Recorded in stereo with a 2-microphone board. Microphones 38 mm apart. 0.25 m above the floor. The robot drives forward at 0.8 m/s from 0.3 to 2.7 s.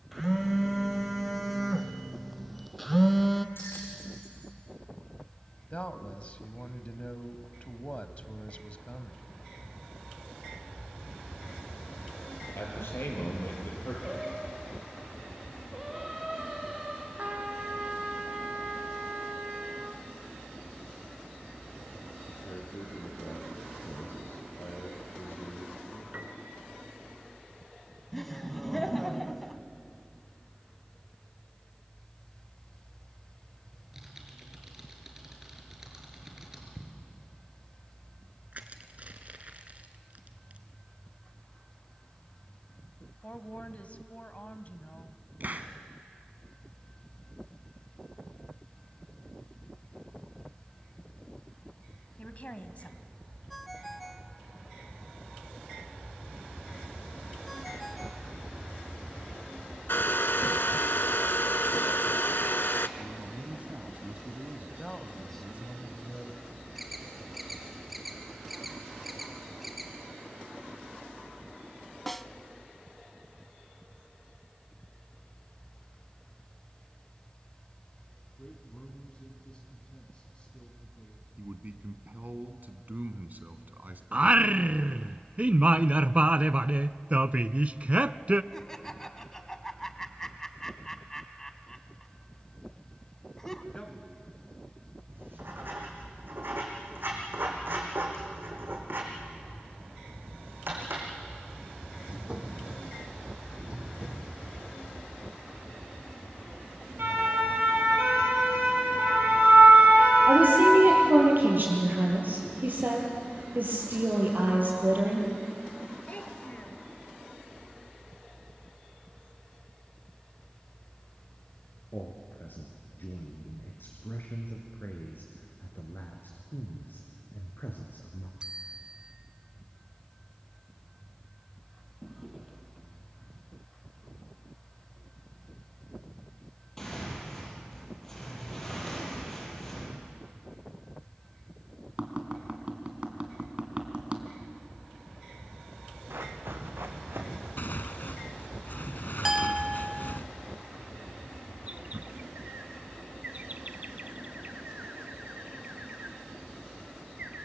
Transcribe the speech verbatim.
Doubtless he wanted to know to what Taurus was coming. At the same moment, the curtain. Characters in the graphic images add resilience to the curtain. Forewarned is forearmed, you know. They were carrying something. Doubtless he wanted to know. Great groans of discontent still prevailed. He would be compelled to doom himself to ice. Arr! In meiner Badewanne, da bin ich Captain. I was seeming at fornication, your highness, he said, his steely eyes glittering. All present joined in expressions of praise at the lad's coolness and presence of mind.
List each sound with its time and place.
0.1 s a phone buzzing: centre (ahead or behind), 3 m; by 3.5 s 5° left (ahead or behind), 1.3 m
3.6 s a bell: 70° left (ahead or behind), 6 m
5.7 s a man speaking: 35° left (ahead or behind), 1.4 m
12.6 s a man speaking: 75° left (ahead or behind), 6.5 m
14.0 s singing: 15° right (ahead or behind), 4 m
17.2 s a trumpet: 45° right (ahead or behind), 2.5 m
22.4 s a man speaking: 75° left (ahead or behind), 6 m
26.1 s a piano: 40° right (ahead or behind), 2.5 m
28.1 s laughter: 5° left (ahead or behind), 2 m
33.7 s typing on a keyboard: 10° right (ahead or behind), 5 m
38.5 s crushing: 40° right (ahead or behind), 1.8 m
43.2 s a woman speaking: 40° left (ahead or behind), 1.5 m
45.4 s a hiss: 45° right (ahead or behind), 1.7 m
52.2 s a woman speaking: 40° left (ahead or behind), 1.9 m
53.5 s a ringtone: centre (ahead or behind), 1.1 m
59.9 s a hair dryer: 70° left (ahead or behind), 1.0 m
63.0 s a man speaking: 40° right (ahead or behind), 1.5 m
64.8 s a man speaking: 10° left (ahead or behind), 1.3 m
66.8 s an alarm: 5° right (ahead or behind), 4 m
72.1 s a snare drum: 5° left (ahead or behind), 0.7 m
78.4 s a man speaking: 25° left (ahead or behind), 2.5 m
81.4 s a man speaking: 45° right (ahead or behind), 1.9 m
84.1 s singing: 35° right (ahead or behind), 0.5 m
88.5 s laughter: 10° left (ahead or behind), 2 m
93.7 s a man speaking: 25° left (ahead or behind), 3.5 m
95.1 s writing: 60° right (ahead or behind), 5 m
102.1 s a drawer: 30° right (ahead or behind), 2.5 m
107.0 s a siren: 75° right (ahead or behind), 8 m; by 111.1 s 60° right (ahead or behind), 7 m
110.3 s a woman speaking: 50° right (ahead or behind), 6.5 m
116.1 s a child speaking: 35° left (ahead or behind), 3.5 m
121.9 s a man speaking: 60° left (ahead or behind), 3 m
128.4 s a bell: 25° right (ahead or behind), 1.8 m
132.0 s a drawer: 5° right (ahead or behind), 2.5 m
136.8 s tearing paper: 15° left (ahead or behind), 9 m
142.0 s tapping: 30° right (ahead or behind), 2.5 m
146.1 s running footsteps: 75° right (ahead or behind), 4.5 m; by 147.5 s 65° right (ahead or behind), 6 m
147.6 s tearing paper: 55° left (ahead or behind), 1.0 m
149.2 s a clink: 15° right (ahead or behind), 0.5 m
151.7 s a bird: 40° right (ahead or behind), 0.8 m